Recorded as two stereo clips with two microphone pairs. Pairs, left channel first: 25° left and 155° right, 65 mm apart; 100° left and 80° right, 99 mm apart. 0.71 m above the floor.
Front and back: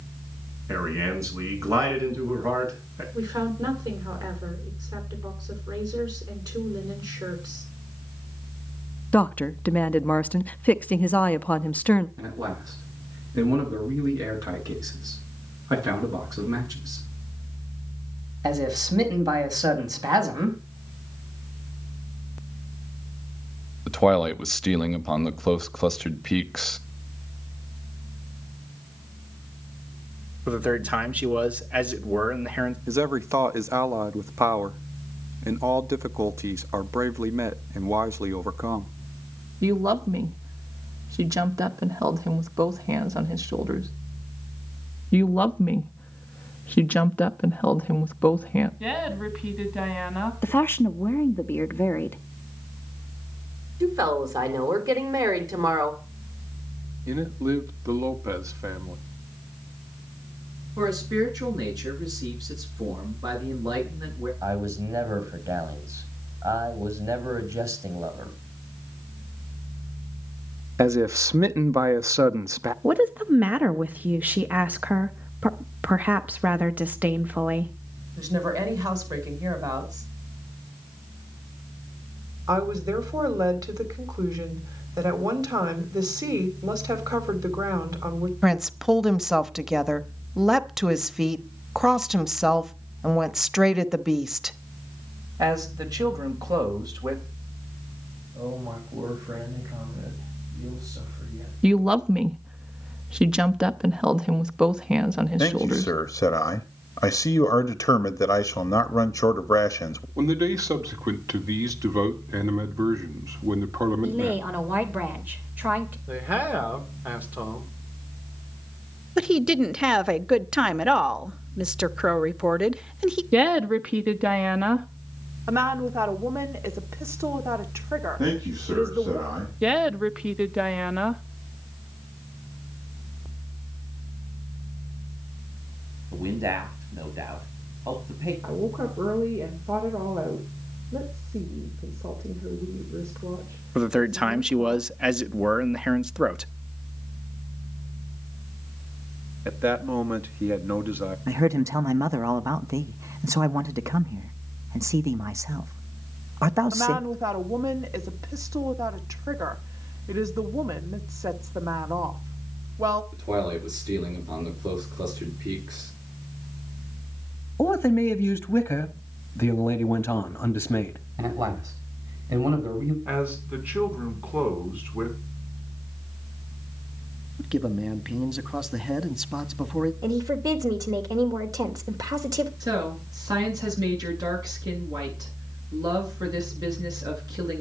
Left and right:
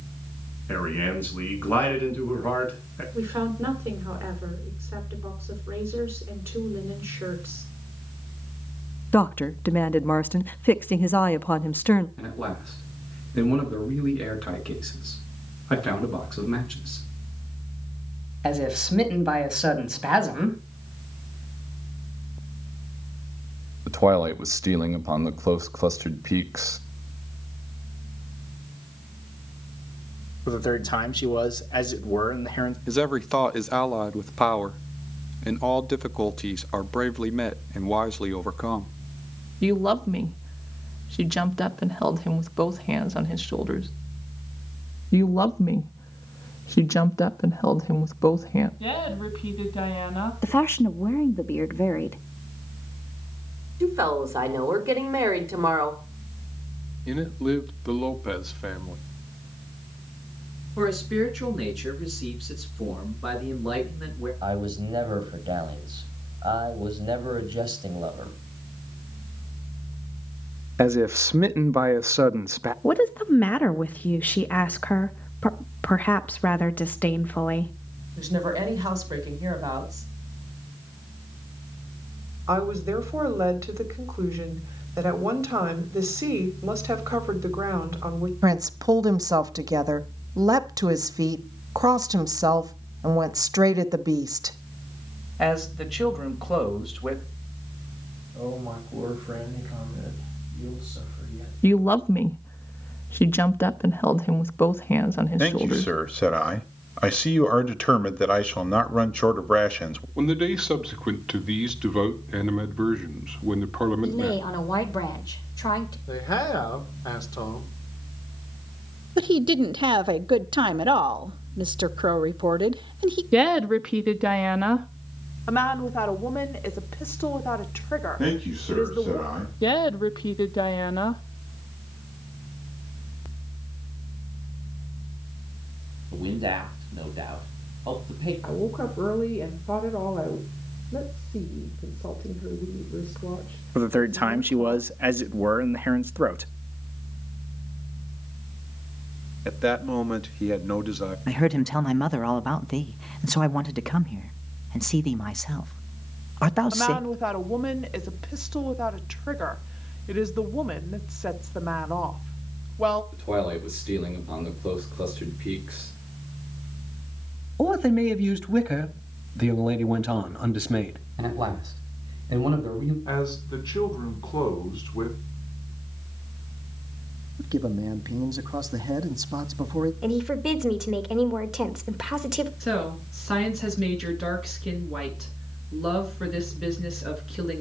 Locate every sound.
0.7 s a man speaking: 170° left, 7.5 m
3.1 s a woman speaking: 145° right, 8.5 m
9.1 s a woman speaking: 60° left, 0.6 m
12.2 s a man speaking: 175° right, 10 m
18.4 s a man speaking: 165° right, 4 m
23.9 s a man speaking: 55° right, 1.0 m
30.5 s a man speaking: 140° left, 1.7 m
32.9 s a man speaking: 175° right, 0.7 m
39.6 s a woman speaking: 170° right, 1.3 m
45.1 s a woman speaking: 75° left, 0.5 m
48.8 s a woman speaking: 125° left, 4 m
50.4 s a woman speaking: 55° left, 0.7 m
53.8 s a woman speaking: 140° right, 3.5 m
57.1 s a man speaking: 165° right, 1.6 m
60.8 s a man speaking: 170° right, 8 m
64.4 s a man speaking: 120° right, 3.5 m
70.8 s a man speaking: 135° right, 0.7 m
72.8 s a woman speaking: 160° left, 0.8 m
78.2 s a woman speaking: 135° right, 4.5 m
82.5 s a woman speaking: 140° right, 4 m
88.4 s a woman speaking: 75° right, 1.0 m
95.4 s a man speaking: 170° right, 4.5 m
98.3 s a man speaking: 160° right, 5 m
101.6 s a woman speaking: 140° left, 0.7 m
105.4 s a man speaking: 25° left, 0.9 m
110.2 s a man speaking: 165° right, 2 m
114.0 s a woman speaking: 145° left, 3.5 m
116.1 s a man speaking: 145° left, 2.5 m
119.2 s a woman speaking: 75° right, 0.7 m
123.3 s a woman speaking: 145° right, 0.7 m
125.5 s a woman speaking: 165° left, 1.7 m
128.2 s a man speaking: 170° right, 5.5 m
129.6 s a woman speaking: 130° left, 0.8 m
136.1 s a man speaking: 115° right, 6 m
138.4 s a woman speaking: 170° left, 2.5 m
143.8 s a man speaking: 90° right, 0.5 m
149.4 s a man speaking: 165° right, 1.2 m
151.3 s a man speaking: 175° right, 0.8 m
156.7 s a woman speaking: 165° right, 1.6 m
163.1 s a man speaking: 155° right, 10 m
167.6 s a man speaking: 10° left, 1.2 m
171.2 s a man speaking: 130° right, 6 m
173.1 s a man speaking: 145° left, 6 m
177.4 s a man speaking: 80° right, 1.3 m
180.0 s a woman speaking: 165° right, 2.5 m
182.6 s a woman speaking: 170° right, 10 m